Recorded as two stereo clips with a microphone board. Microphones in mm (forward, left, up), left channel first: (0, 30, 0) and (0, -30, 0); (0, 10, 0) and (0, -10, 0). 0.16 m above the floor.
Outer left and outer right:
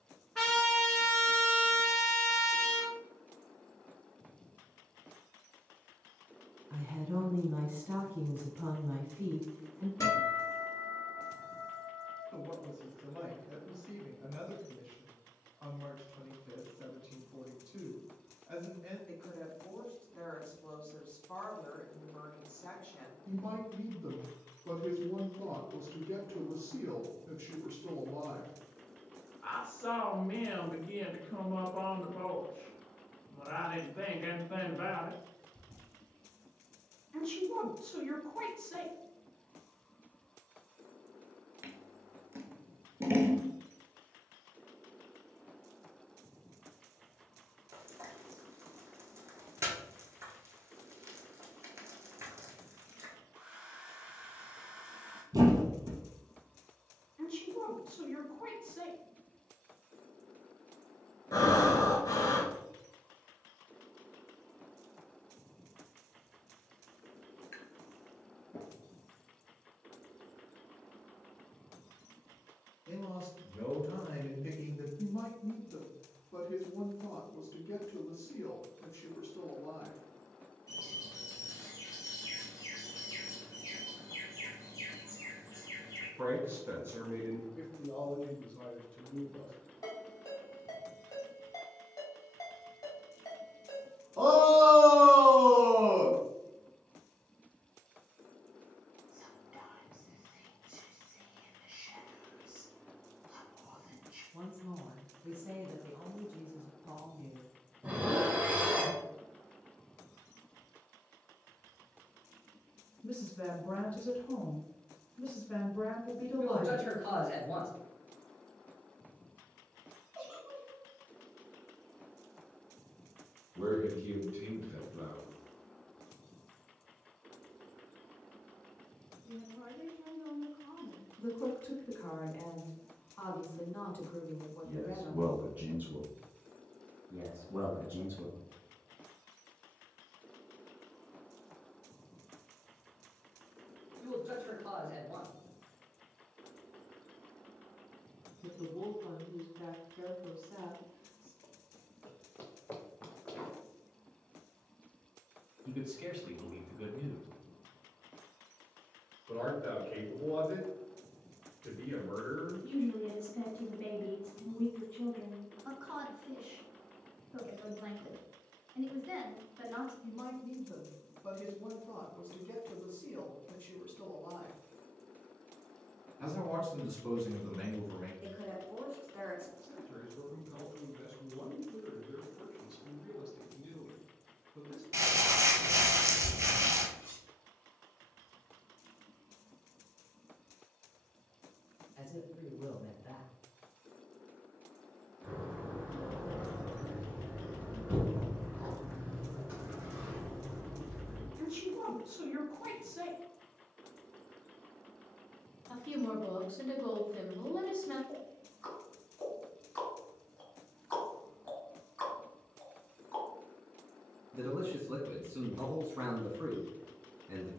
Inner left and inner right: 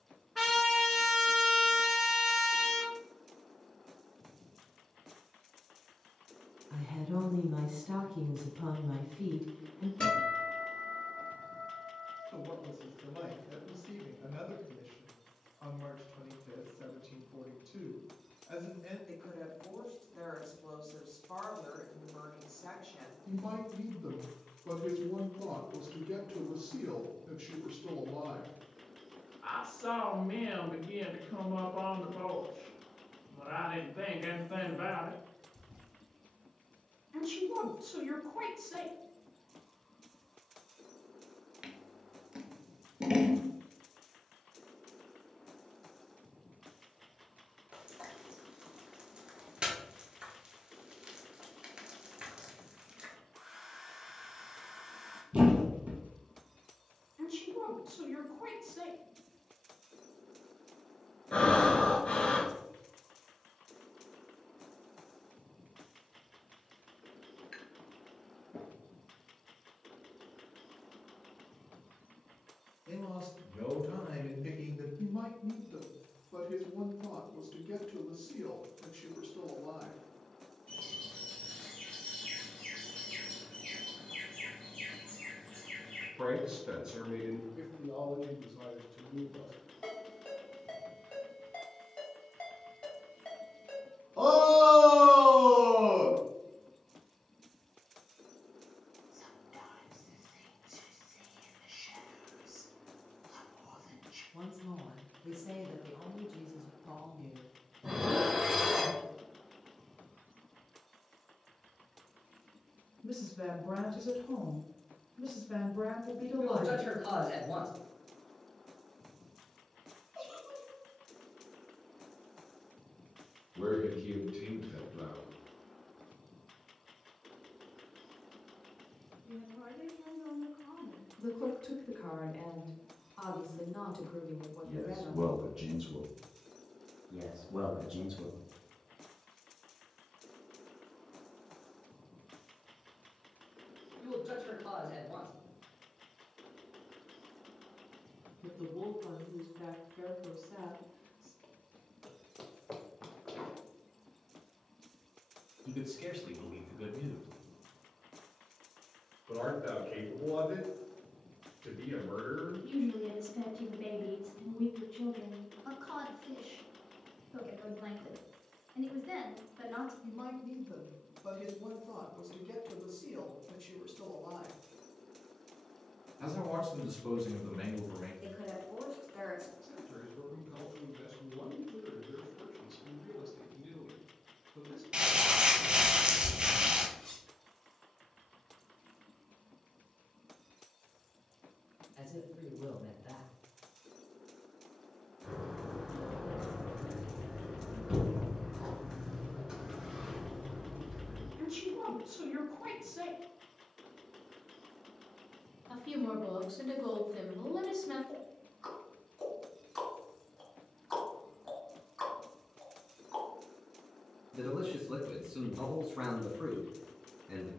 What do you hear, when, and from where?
0.3 s a trumpet: 5° left (ahead or behind), 1.6 m
6.7 s a woman speaking: 25° right (ahead or behind), 1.1 m
10.0 s a guitar: 60° left (ahead or behind), 1.6 m
12.3 s a woman speaking: 10° right (ahead or behind), 1.2 m
19.1 s a woman speaking: 20° left (ahead or behind), 1.2 m
23.2 s a woman speaking: 40° right (ahead or behind), 1.9 m
29.4 s a woman speaking: 25° left (ahead or behind), 1.6 m
35.5 s a toilet flushing: 25° right (ahead or behind), 0.8 m
37.1 s a woman speaking: 15° left (ahead or behind), 1.2 m
41.6 s scissors: 40° right (ahead or behind), 0.5 m
47.7 s frying: 45° right (ahead or behind), 0.9 m
53.3 s a hair dryer: 15° right (ahead or behind), 0.7 m
55.3 s a thud: 80° right, 1.1 m
57.2 s a woman speaking: 15° left (ahead or behind), 1.0 m
61.3 s breathing: 65° left (ahead or behind), 0.5 m
67.5 s tapping: 45° left (ahead or behind), 0.6 m
72.9 s a man speaking: 40° left (ahead or behind), 1.9 m
75.0 s a woman speaking: 55° left (ahead or behind), 1.6 m
80.7 s a bird: 65° left (ahead or behind), 1.5 m
86.2 s a man speaking: 35° right (ahead or behind), 1.6 m
87.5 s a man speaking: 15° left (ahead or behind), 1.0 m
89.8 s a ringtone: 70° left (ahead or behind), 1.9 m
94.2 s a shout: 15° right (ahead or behind), 1.3 m
99.1 s whispering: 15° right (ahead or behind), 1.0 m
104.3 s a woman speaking: 25° right (ahead or behind), 1.2 m
107.8 s dishes clattering: 20° right (ahead or behind), 1.0 m
113.0 s a woman speaking: 20° left (ahead or behind), 1.8 m
116.4 s a man speaking: 10° left (ahead or behind), 2.0 m
120.2 s a giggle: 20° right (ahead or behind), 0.9 m
123.5 s a man speaking: 25° right (ahead or behind), 1.5 m
129.2 s a woman speaking: 15° right (ahead or behind), 1.6 m
131.2 s a woman speaking: 30° left (ahead or behind), 1.3 m
134.6 s a man speaking: 25° right (ahead or behind), 1.6 m
137.1 s a man speaking: 30° right (ahead or behind), 1.1 m
144.0 s a man speaking: 25° right (ahead or behind), 1.1 m
148.4 s a woman speaking: 15° right (ahead or behind), 1.4 m
151.4 s running footsteps: 65° left (ahead or behind), 0.8 m; by 153.6 s 10° left (ahead or behind), 1.4 m
155.7 s a man speaking: 15° right (ahead or behind), 1.0 m
159.3 s a man speaking: 10° left (ahead or behind), 1.9 m
162.6 s a woman speaking: 20° left (ahead or behind), 1.2 m
165.7 s a woman speaking: 15° right (ahead or behind), 1.1 m
170.0 s a woman speaking: 25° left (ahead or behind), 1.2 m
176.2 s a man speaking: 5° left (ahead or behind), 2.0 m
178.2 s a woman speaking: 20° right (ahead or behind), 1.5 m
179.6 s a man speaking: 10° right (ahead or behind), 1.7 m
184.9 s crumpling: 50° right (ahead or behind), 0.6 m
187.0 s cutlery clinking: 30° left (ahead or behind), 1.3 m
191.9 s a man speaking: 45° left (ahead or behind), 1.5 m
195.2 s a door slam: 25° right (ahead or behind), 1.8 m
201.4 s a woman speaking: 15° right (ahead or behind), 2.0 m
205.7 s a woman speaking: 20° left (ahead or behind), 1.2 m
208.1 s ticking: 20° left (ahead or behind), 1.3 m
214.3 s a man speaking: 35° right (ahead or behind), 1.6 m